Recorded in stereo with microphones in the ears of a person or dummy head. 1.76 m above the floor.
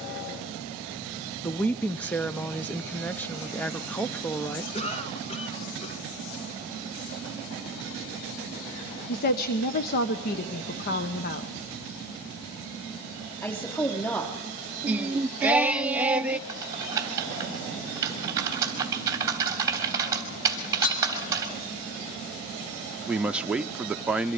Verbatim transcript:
The weeping ceremonies in connection with agricultural rights. He said she never saw the feet of people crawling about. I suppose not. Dang, Abby. We must wait for the finding.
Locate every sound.
1.4 s a woman speaking: 10° left (ahead or behind), 0.7 m
4.7 s a cough: 35° left (ahead or behind), 2 m
9.1 s a woman speaking: 50° left (ahead or behind), 1.0 m
13.4 s a woman speaking: 15° left (ahead or behind), 4.5 m
14.8 s singing: 10° right (ahead or behind), 0.9 m
16.5 s typing on a keyboard: 20° right (ahead or behind), 3 m
20.5 s cutlery clinking: 45° left (ahead or behind), 5 m
23.1 s a man speaking: centre (ahead or behind), 0.5 m